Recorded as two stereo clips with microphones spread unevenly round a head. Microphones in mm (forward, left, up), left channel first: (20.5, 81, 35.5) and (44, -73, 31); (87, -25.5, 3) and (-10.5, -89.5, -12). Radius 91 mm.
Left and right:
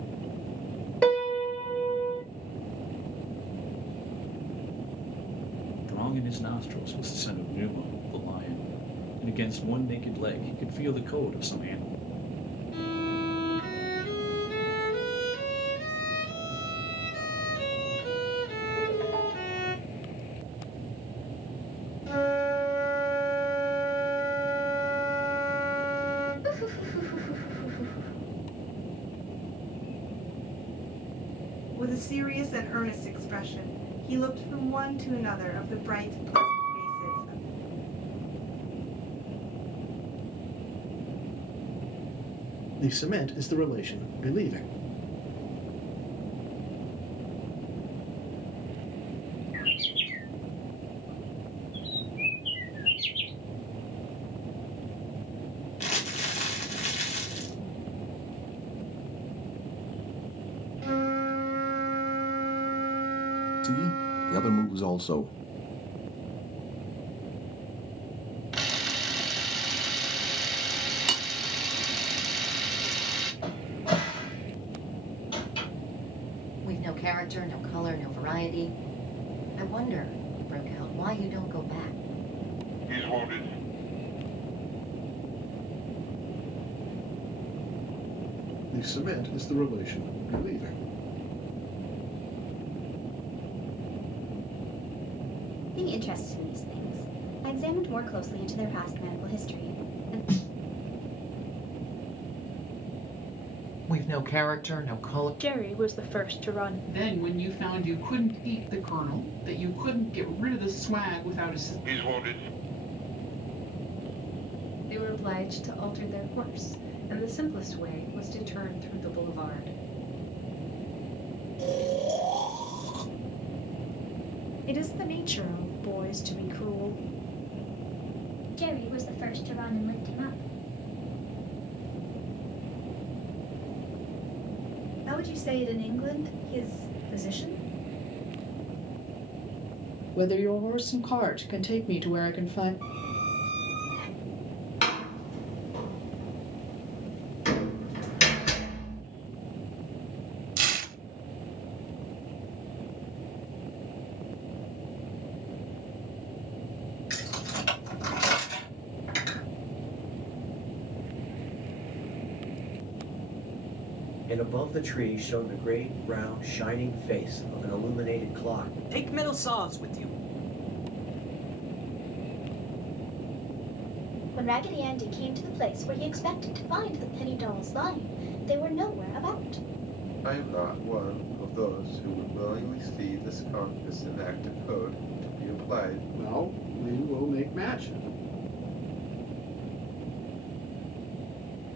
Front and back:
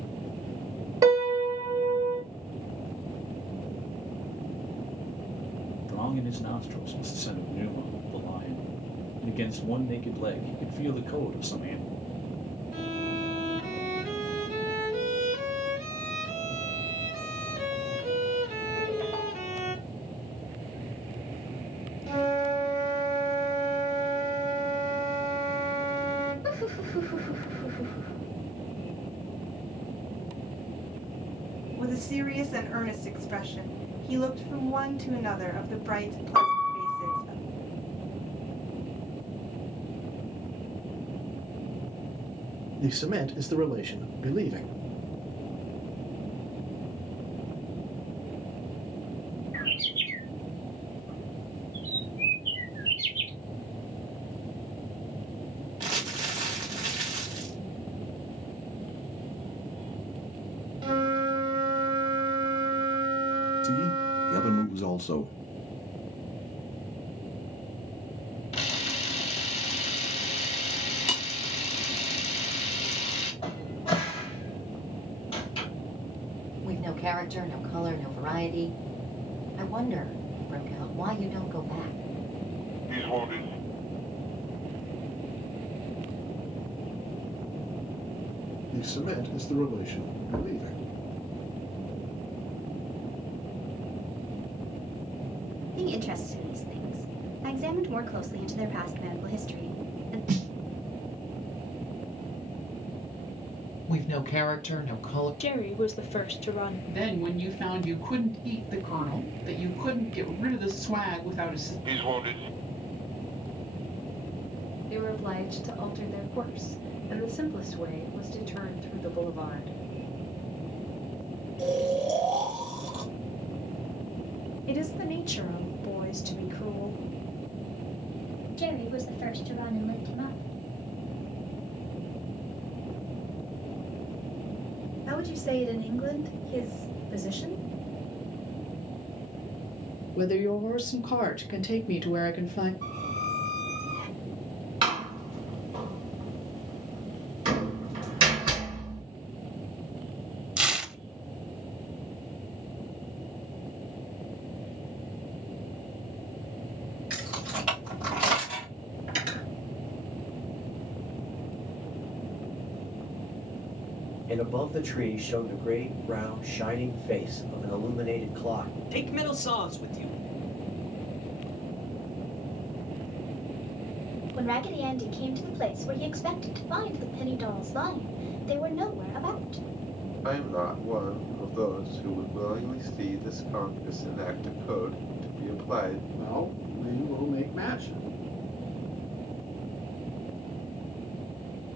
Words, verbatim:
Throng in his nostrils was the scent of Numa, the lion, and against one naked leg he could feel the coat of some animal. With a serious and earnest expression, he looked from one to another of the bright, pleasant faces. The cement is the relation believing. The other moves also. With no character, no color, no variety. I wonder, he broke out, why you don't go back. He's wounded. The cement is the relation believing. Interested in these things, I examined more closely into their past medical history. And with no character, no color. Jerry was the first to run. Then when you found you couldn't eat the Colonel, that you couldn't get rid of the swag without assistance. He's wounded. They were obliged to alter their course, and the simplest way was to turn through the boulevard. It is the nature of boys to be cruel. Jerry was the first to run and lift him up. How would you say it in England? His position? Whether your horse and cart can take me to where I can find... And above the tree shone the great, round, shining face of an illuminated clock. Take metal saws with you. When Raggedy Andy came to the place where he expected to find the penny dolls lying, they were nowhere about. I am not one of those who would willingly see this carcass enact a code to be applied. Well, then we'll make matches.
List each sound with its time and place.
1.0 s a piano: 170° left, 0.9 m
5.9 s a man speaking: 80° left, 0.8 m
12.7 s a violin: 135° left, 1.1 m
18.8 s a ringtone: 130° left, 2 m
22.1 s a flute: 40° left, 1.8 m
26.4 s laughter: 105° left, 1.8 m
31.8 s a woman speaking: 140° left, 3 m
36.4 s a piano: 115° left, 1.8 m
42.8 s a man speaking: 145° left, 0.7 m
49.5 s a bird: 85° left, 1.1 m
55.8 s crumpling: 150° left, 0.7 m
60.8 s a flute: 100° right, 0.8 m
63.6 s a man speaking: 40° left, 0.5 m
68.5 s a camera shutter: 10° left, 1.0 m
73.4 s a cupboard door: 50° left, 1.0 m
76.6 s a woman speaking: 130° left, 1.3 m
82.9 s a man speaking: 90° left, 2.5 m
88.7 s a man speaking: 80° left, 1.6 m
90.3 s a thud: 130° left, 1.2 m
95.8 s a woman speaking: 165° left, 0.9 m
100.3 s a snare drum: 175° left, 0.5 m
103.9 s a woman speaking: 25° left, 1.0 m
105.4 s a woman speaking: 20° left, 0.7 m
106.9 s a woman speaking: 140° left, 3 m
111.8 s a man speaking: 105° right, 0.7 m
114.9 s a woman speaking: 120° left, 1.2 m
121.6 s snoring: 155° left, 1.7 m
124.7 s a woman speaking: 65° left, 0.8 m
128.6 s a woman speaking: 65° left, 2.0 m
135.1 s a woman speaking: 105° left, 3 m
140.2 s a woman speaking: 45° left, 0.9 m
142.8 s a squeak: 90° left, 3 m
144.8 s a door slam: 150° left, 1.0 m
150.6 s tearing paper: 70° right, 0.7 m
157.1 s keys jangling: 125° left, 2.5 m
159.1 s cutlery clinking: 155° left, 1.5 m
164.3 s a man speaking: 120° left, 2 m
168.9 s a man speaking: 25° left, 0.8 m
174.3 s a woman speaking: 120° left, 3 m
180.2 s a man speaking: 130° left, 2.5 m
186.2 s a man speaking: 105° left, 2 m